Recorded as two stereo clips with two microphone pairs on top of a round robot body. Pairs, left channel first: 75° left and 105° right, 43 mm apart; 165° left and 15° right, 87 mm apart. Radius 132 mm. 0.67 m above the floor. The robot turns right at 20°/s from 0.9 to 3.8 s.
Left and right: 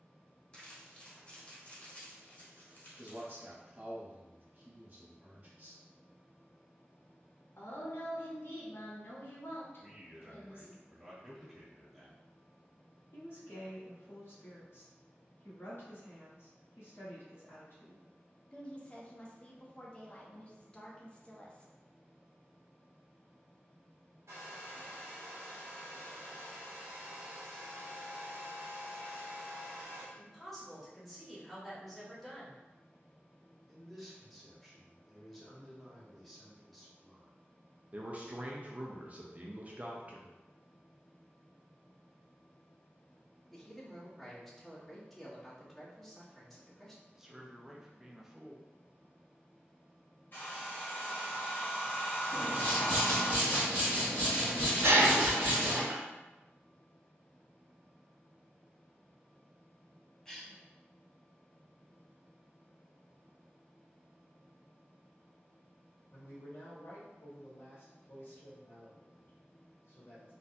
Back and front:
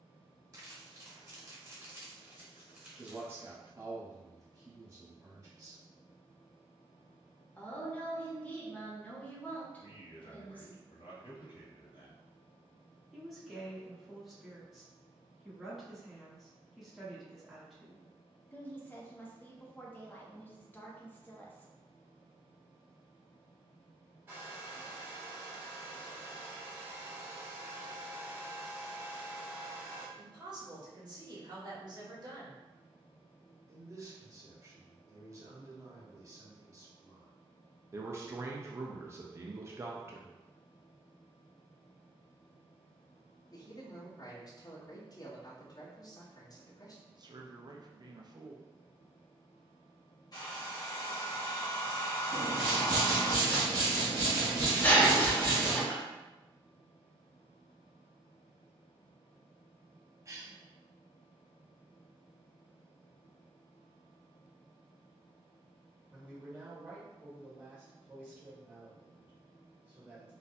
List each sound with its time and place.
0.5 s crumpling: 5° left, 1.6 m; by 3.3 s 55° left, 1.6 m
3.0 s a man speaking: 80° right, 1.3 m; by 5.8 s 65° right, 1.3 m
7.6 s a woman speaking: 90° left, 1.1 m
9.8 s a man speaking: 175° left, 1.8 m
13.1 s a woman speaking: 65° left, 1.7 m
18.5 s a woman speaking: 115° left, 1.0 m
24.3 s a hair dryer: 85° right, 0.8 m
30.2 s a woman speaking: 15° right, 1.6 m
33.7 s a man speaking: 15° right, 1.4 m
37.9 s a man speaking: 65° right, 0.6 m
43.5 s a man speaking: 170° left, 1.3 m
47.0 s a man speaking: 30° right, 0.7 m
50.3 s a hair dryer: 115° left, 1.0 m
52.3 s a whoosh: 25° left, 2.0 m
54.8 s breaking glass: 125° right, 0.7 m
60.2 s a cough: 5° right, 1.1 m
66.1 s a man speaking: 50° left, 1.7 m